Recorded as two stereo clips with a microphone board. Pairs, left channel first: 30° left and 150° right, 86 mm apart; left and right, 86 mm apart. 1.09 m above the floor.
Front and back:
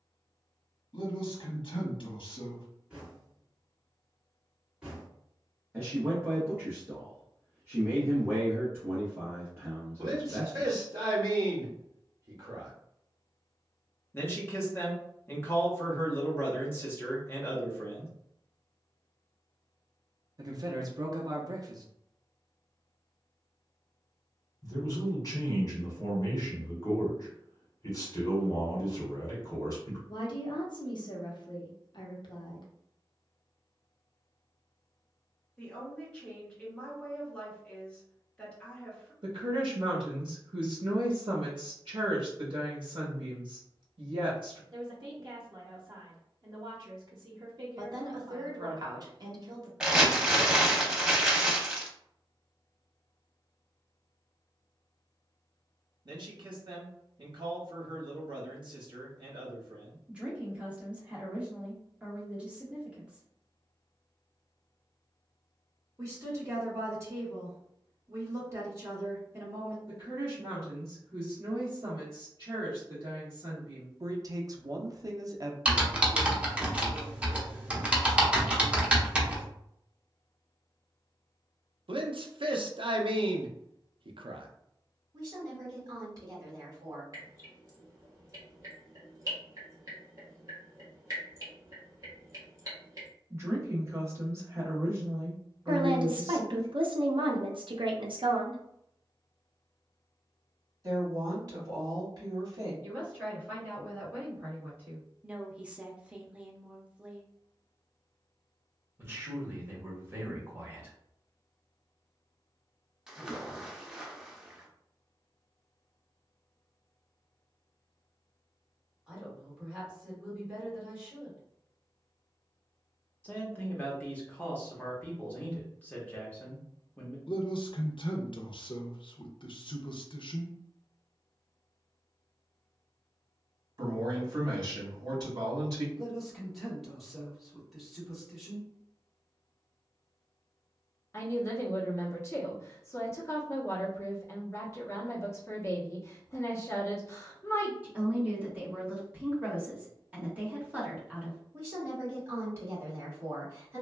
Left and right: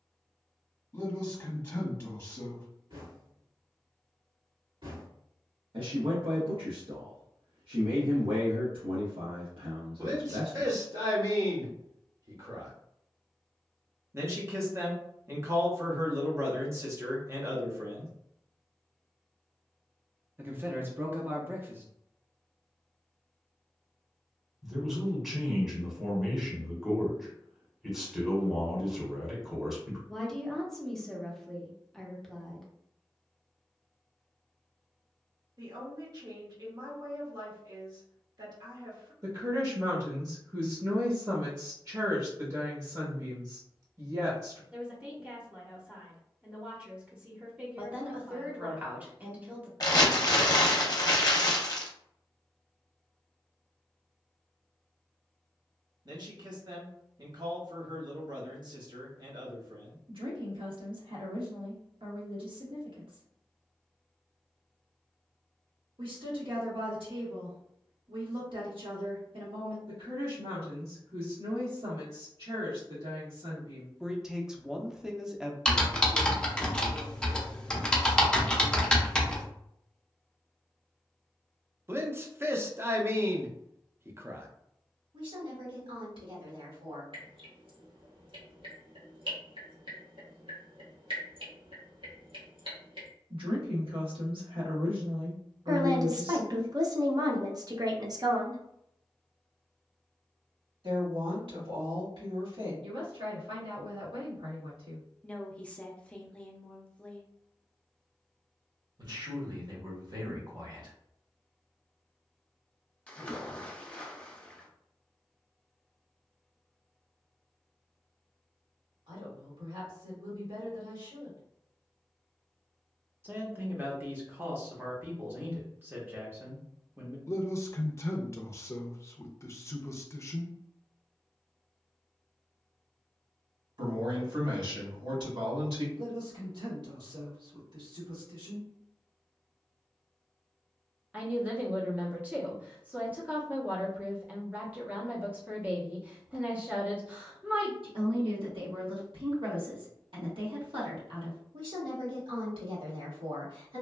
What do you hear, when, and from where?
0.9 s a man speaking: 25° left, 1.2 m
2.9 s knocking: 70° right, 1.7 m
5.7 s a man speaking: 85° right, 0.8 m
10.0 s a man speaking: 120° right, 1.0 m
14.1 s a man speaking: 30° right, 1.0 m
20.4 s a man speaking: 145° right, 0.5 m
24.6 s a man speaking: straight ahead, 1.3 m
30.1 s a woman speaking: 5° left, 0.7 m
35.6 s a woman speaking: 45° right, 1.3 m
39.2 s a woman speaking: 130° right, 0.9 m
44.7 s a woman speaking: 165° right, 0.8 m
47.8 s a woman speaking: 155° right, 0.9 m
49.8 s crumpling: 130° left, 0.6 m
56.0 s a man speaking: 120° right, 1.1 m
60.1 s a woman speaking: 75° right, 1.3 m
66.0 s a woman speaking: 95° right, 1.3 m
69.9 s a woman speaking: 95° right, 1.1 m
74.0 s a man speaking: 170° right, 0.5 m
75.7 s typing on a keyboard: 160° left, 0.6 m
81.9 s a man speaking: 150° right, 0.5 m
85.1 s a woman speaking: 105° right, 1.8 m
87.1 s dripping: 100° right, 1.3 m
93.3 s a woman speaking: 90° right, 1.1 m
95.7 s a woman speaking: 130° right, 0.6 m
100.8 s a woman speaking: 105° right, 1.6 m
102.8 s a woman speaking: 85° right, 1.7 m
105.2 s a woman speaking: 145° left, 0.6 m
109.0 s a man speaking: 90° right, 1.3 m
113.1 s a splash: 145° left, 0.5 m
119.1 s a woman speaking: 70° right, 1.9 m
123.2 s a man speaking: 30° right, 0.9 m
127.3 s a man speaking: 35° left, 0.5 m
133.8 s a man speaking: 115° right, 1.5 m
136.0 s a man speaking: 60° right, 1.4 m
141.1 s a woman speaking: 20° right, 0.8 m
147.8 s a woman speaking: 80° right, 1.3 m
151.5 s a woman speaking: 90° right, 1.6 m